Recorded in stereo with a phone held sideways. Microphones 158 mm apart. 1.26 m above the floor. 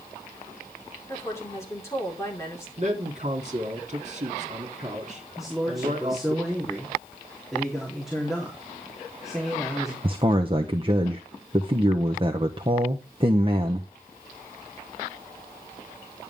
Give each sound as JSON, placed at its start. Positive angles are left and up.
{"t": 1.1, "sound": "a woman speaking", "side_deg": 20, "distance_m": 4.5}
{"t": 2.8, "sound": "a man speaking", "side_deg": -50, "distance_m": 3.0}
{"t": 5.4, "sound": "a man speaking", "side_deg": 0, "distance_m": 3.0}
{"t": 10.0, "sound": "a man speaking", "side_deg": -35, "distance_m": 0.9}